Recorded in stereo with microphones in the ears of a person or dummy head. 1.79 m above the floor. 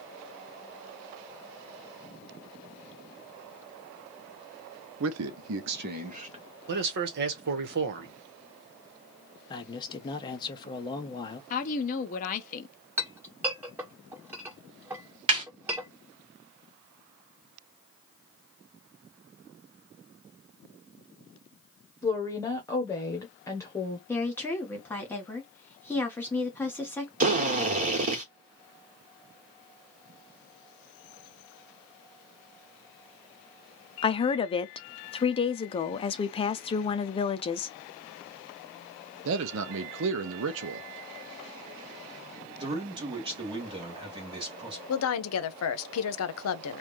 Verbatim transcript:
With it, he exchanged... Let us first ask for reform. Agnes did not answer for a long while. How do you know what I think? Florina obeyed and told... Very true, replied Edward. He offers me the post of secretary. I heard of it three days ago as we passed through one of the villages. That is not made clear in the ritual. The room to which the window having this prospect... We'll dine together first. Peter's got a club dinner.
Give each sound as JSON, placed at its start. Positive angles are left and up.
{"t": 5.0, "sound": "a man speaking", "side_deg": -70, "distance_m": 0.7}
{"t": 6.7, "sound": "a man speaking", "side_deg": -60, "distance_m": 1.3}
{"t": 9.5, "sound": "a man speaking", "side_deg": 20, "distance_m": 0.8}
{"t": 11.5, "sound": "a woman speaking", "side_deg": 40, "distance_m": 0.9}
{"t": 13.0, "sound": "a clink", "side_deg": -15, "distance_m": 1.4}
{"t": 15.3, "sound": "a snare drum", "side_deg": -30, "distance_m": 1.6}
{"t": 22.0, "sound": "a woman speaking", "side_deg": 20, "distance_m": 1.1}
{"t": 24.1, "sound": "a woman speaking", "side_deg": 15, "distance_m": 1.6}
{"t": 27.2, "sound": "a drill", "side_deg": -40, "distance_m": 1.7}
{"t": 34.0, "sound": "a woman speaking", "side_deg": 30, "distance_m": 0.5}
{"t": 39.2, "sound": "a man speaking", "side_deg": -65, "distance_m": 0.5}
{"t": 42.6, "sound": "a man speaking", "side_deg": -25, "distance_m": 1.8}
{"t": 44.9, "sound": "a woman speaking", "side_deg": 80, "distance_m": 0.8}